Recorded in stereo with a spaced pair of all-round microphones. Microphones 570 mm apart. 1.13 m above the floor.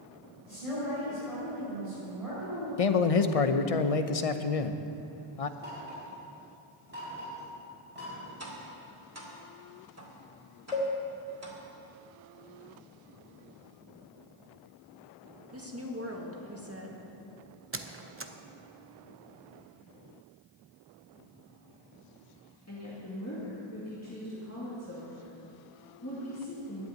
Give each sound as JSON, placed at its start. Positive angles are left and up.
{"t": 0.5, "sound": "a woman speaking", "side_deg": -85, "distance_m": 5.0}
{"t": 2.8, "sound": "a man speaking", "side_deg": 75, "distance_m": 0.8}
{"t": 5.6, "sound": "knocking", "side_deg": -80, "distance_m": 5.5}
{"t": 8.4, "sound": "tapping", "side_deg": -25, "distance_m": 2.0}
{"t": 10.7, "sound": "a cowbell", "side_deg": 75, "distance_m": 2.5}
{"t": 15.5, "sound": "a woman speaking", "side_deg": -25, "distance_m": 1.8}
{"t": 17.7, "sound": "a squeak", "side_deg": -25, "distance_m": 0.6}
{"t": 22.7, "sound": "a woman speaking", "side_deg": 25, "distance_m": 2.0}